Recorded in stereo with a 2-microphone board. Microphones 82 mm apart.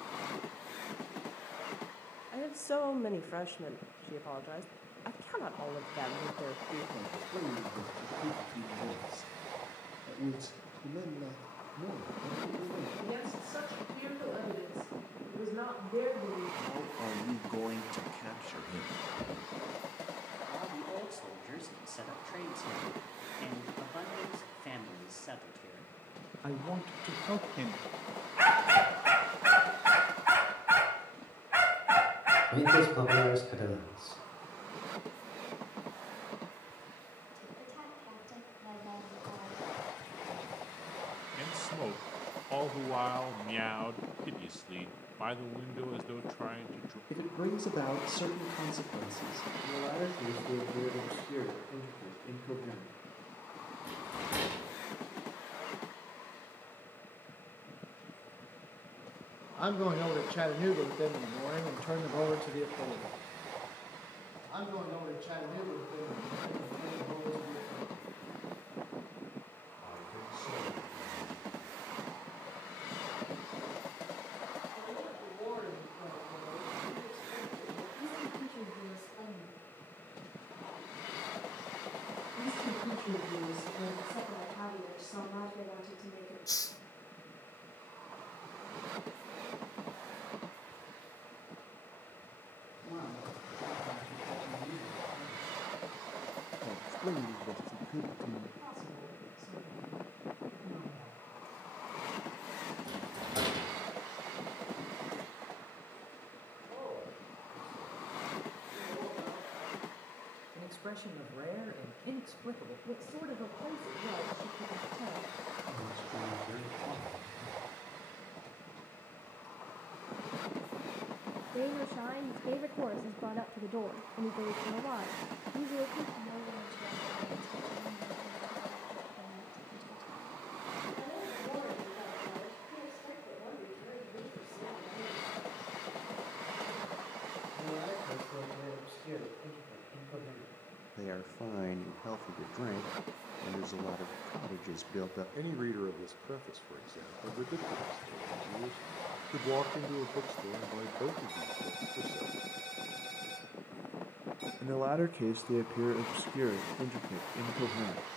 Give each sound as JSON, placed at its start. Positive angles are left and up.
{"t": 2.3, "sound": "a woman speaking", "side_deg": 30, "distance_m": 0.7}
{"t": 6.9, "sound": "a man speaking", "side_deg": -55, "distance_m": 1.5}
{"t": 13.0, "sound": "a woman speaking", "side_deg": -55, "distance_m": 4.0}
{"t": 16.6, "sound": "a man speaking", "side_deg": 0, "distance_m": 1.3}
{"t": 19.2, "sound": "a cupboard door", "side_deg": 65, "distance_m": 4.0}
{"t": 20.5, "sound": "a man speaking", "side_deg": 10, "distance_m": 1.9}
{"t": 26.4, "sound": "a man speaking", "side_deg": -20, "distance_m": 0.9}
{"t": 28.4, "sound": "a dog barking", "side_deg": -30, "distance_m": 1.6}
{"t": 32.5, "sound": "a man speaking", "side_deg": 65, "distance_m": 3.5}
{"t": 37.4, "sound": "a woman speaking", "side_deg": -40, "distance_m": 5.5}
{"t": 41.4, "sound": "a man speaking", "side_deg": -5, "distance_m": 0.8}
{"t": 47.1, "sound": "a man speaking", "side_deg": 65, "distance_m": 1.7}
{"t": 49.6, "sound": "a man speaking", "side_deg": 25, "distance_m": 2.0}
{"t": 53.8, "sound": "a rattle", "side_deg": -25, "distance_m": 4.0}
{"t": 59.6, "sound": "a man speaking", "side_deg": 15, "distance_m": 1.0}
{"t": 64.5, "sound": "a man speaking", "side_deg": -65, "distance_m": 6.5}
{"t": 69.8, "sound": "a man speaking", "side_deg": 60, "distance_m": 4.5}
{"t": 74.7, "sound": "a woman speaking", "side_deg": 75, "distance_m": 9.0}
{"t": 78.0, "sound": "a woman speaking", "side_deg": 50, "distance_m": 7.5}
{"t": 82.4, "sound": "a woman speaking", "side_deg": 75, "distance_m": 7.5}
{"t": 84.0, "sound": "a woman speaking", "side_deg": 50, "distance_m": 6.0}
{"t": 86.5, "sound": "a hiss", "side_deg": 45, "distance_m": 0.6}
{"t": 92.8, "sound": "a man speaking", "side_deg": 50, "distance_m": 7.0}
{"t": 96.6, "sound": "a man speaking", "side_deg": 40, "distance_m": 0.6}
{"t": 98.6, "sound": "a woman speaking", "side_deg": -35, "distance_m": 6.0}
{"t": 102.8, "sound": "a rattle", "side_deg": -65, "distance_m": 3.0}
{"t": 106.7, "sound": "a man speaking", "side_deg": -80, "distance_m": 4.0}
{"t": 110.5, "sound": "a man speaking", "side_deg": -55, "distance_m": 1.7}
{"t": 112.8, "sound": "a woman speaking", "side_deg": -45, "distance_m": 1.6}
{"t": 115.7, "sound": "a man speaking", "side_deg": -55, "distance_m": 2.5}
{"t": 121.5, "sound": "a woman speaking", "side_deg": -30, "distance_m": 0.6}
{"t": 126.2, "sound": "a woman speaking", "side_deg": -70, "distance_m": 2.0}
{"t": 130.9, "sound": "a woman speaking", "side_deg": 65, "distance_m": 4.0}
{"t": 137.6, "sound": "a man speaking", "side_deg": -25, "distance_m": 4.5}
{"t": 141.0, "sound": "a man speaking", "side_deg": 40, "distance_m": 0.7}
{"t": 145.3, "sound": "a man speaking", "side_deg": -55, "distance_m": 0.6}
{"t": 151.3, "sound": "a ringtone", "side_deg": -80, "distance_m": 6.0}
{"t": 154.6, "sound": "a man speaking", "side_deg": -30, "distance_m": 0.6}